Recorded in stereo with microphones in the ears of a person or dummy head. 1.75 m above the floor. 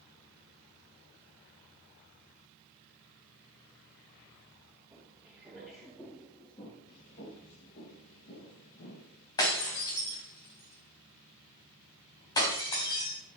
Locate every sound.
4.9 s footsteps: 10° right (ahead or behind), 2.5 m; by 9.3 s 40° left (ahead or behind), 2.5 m
9.4 s breaking glass: 15° left (ahead or behind), 3 m